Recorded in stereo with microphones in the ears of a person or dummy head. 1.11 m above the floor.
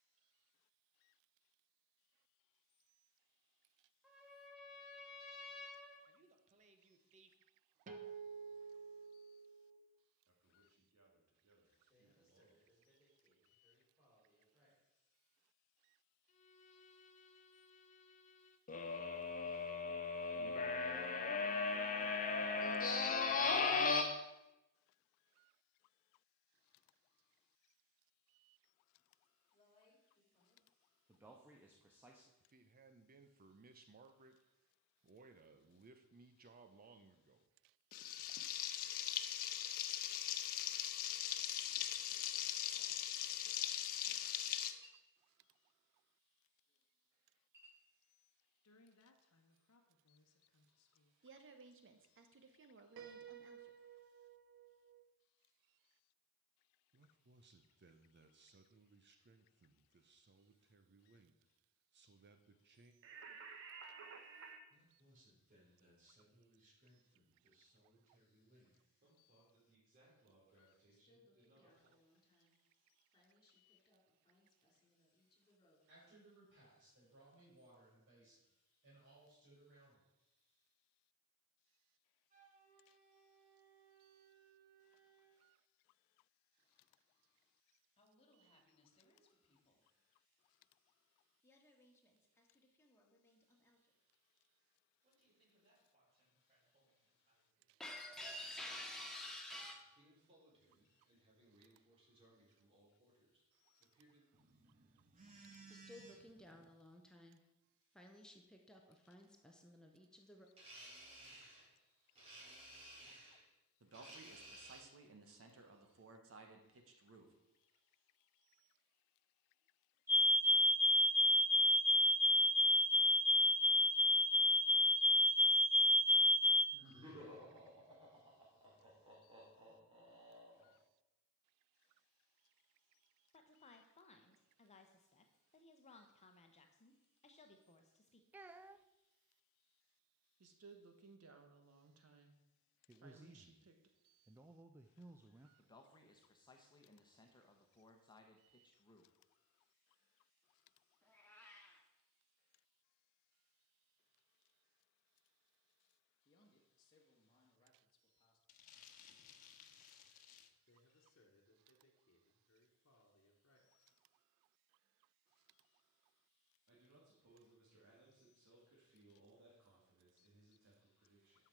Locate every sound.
4.0 s a trumpet: 5° right (ahead or behind), 1.4 m
6.1 s a man speaking: 30° right (ahead or behind), 1.2 m
7.9 s a guitar: 40° right (ahead or behind), 1.2 m
10.3 s a man speaking: 75° right (ahead or behind), 2.5 m
11.9 s a man speaking: 10° right (ahead or behind), 4 m
16.3 s a violin: 35° left (ahead or behind), 0.8 m
18.7 s a scream: 35° left (ahead or behind), 1.0 m
29.5 s a woman speaking: 20° left (ahead or behind), 2.5 m
31.1 s a man speaking: 10° right (ahead or behind), 1.0 m
32.4 s a man speaking: 40° right (ahead or behind), 0.7 m
37.9 s frying: 50° left (ahead or behind), 0.9 m
44.8 s a clink: 15° right (ahead or behind), 6 m
48.6 s a woman speaking: 70° left (ahead or behind), 0.9 m
51.2 s a woman speaking: 55° right (ahead or behind), 1.0 m
53.0 s a piano: 60° right (ahead or behind), 0.8 m
56.9 s a man speaking: 45° right (ahead or behind), 0.8 m
63.0 s singing: 60° right (ahead or behind), 0.8 m
64.7 s a man speaking: 40° right (ahead or behind), 4 m
69.0 s a man speaking: 45° right (ahead or behind), 3 m
70.9 s a woman speaking: 20° left (ahead or behind), 3.5 m
75.9 s a man speaking: 55° right (ahead or behind), 4.5 m
82.3 s a flute: 45° right (ahead or behind), 2.5 m
88.0 s a woman speaking: 35° left (ahead or behind), 2.5 m
91.4 s a woman speaking: 15° left (ahead or behind), 2.0 m
95.0 s a man speaking: 30° right (ahead or behind), 6 m
97.8 s breaking glass: centre (ahead or behind), 1.5 m
99.8 s a man speaking: 30° right (ahead or behind), 4 m
104.3 s a phone buzzing: 40° right (ahead or behind), 1.1 m
105.7 s a woman speaking: 5° left (ahead or behind), 0.8 m
110.6 s a blender: 30° right (ahead or behind), 3.5 m
113.8 s a man speaking: 60° right (ahead or behind), 1.4 m
120.1 s a fire alarm: 15° right (ahead or behind), 5 m
126.7 s laughter: 30° right (ahead or behind), 3.5 m
133.3 s a woman speaking: 30° left (ahead or behind), 1.0 m
138.3 s a child speaking: 10° right (ahead or behind), 0.5 m
140.4 s a woman speaking: 70° right (ahead or behind), 1.2 m
142.9 s a man speaking: 10° right (ahead or behind), 0.5 m
145.6 s a man speaking: 20° left (ahead or behind), 1.1 m
151.0 s a cat meowing: 5° left (ahead or behind), 0.7 m
156.2 s a man speaking: 25° left (ahead or behind), 1.4 m
158.5 s crumpling: 45° left (ahead or behind), 1.3 m
160.7 s a man speaking: 60° left (ahead or behind), 1.3 m
166.7 s a man speaking: 70° right (ahead or behind), 2.5 m